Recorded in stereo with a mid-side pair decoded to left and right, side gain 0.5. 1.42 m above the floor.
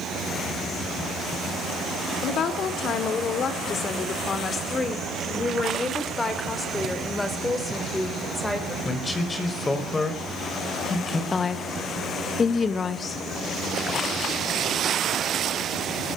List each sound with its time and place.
2.2 s a woman speaking: 60° left, 3.5 m; by 8.8 s 10° left, 5 m
8.8 s a man speaking: 25° left, 5.5 m
11.3 s a woman speaking: 40° left, 2.0 m